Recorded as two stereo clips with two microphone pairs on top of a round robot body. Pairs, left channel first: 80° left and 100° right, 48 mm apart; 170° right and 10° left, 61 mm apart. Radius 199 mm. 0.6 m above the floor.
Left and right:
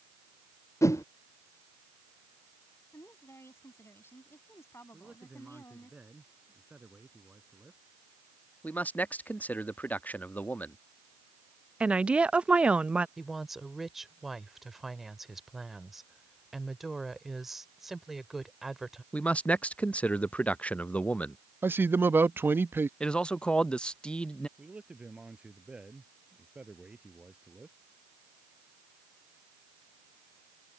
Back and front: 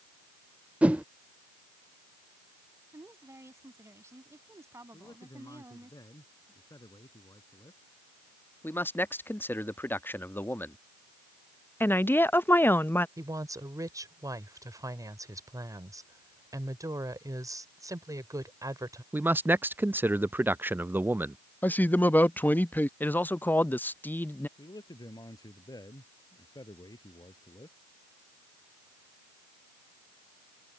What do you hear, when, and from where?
0.8 s a whoosh: 80° left
2.9 s a woman speaking: 50° left
4.9 s a man speaking: 165° right
8.6 s a man speaking: 135° left
11.8 s a woman speaking: 145° right
13.2 s a woman speaking: 15° right
19.1 s a man speaking: 35° left
21.6 s a man speaking: 115° right
23.0 s a man speaking: 140° left
24.6 s a man speaking: 170° right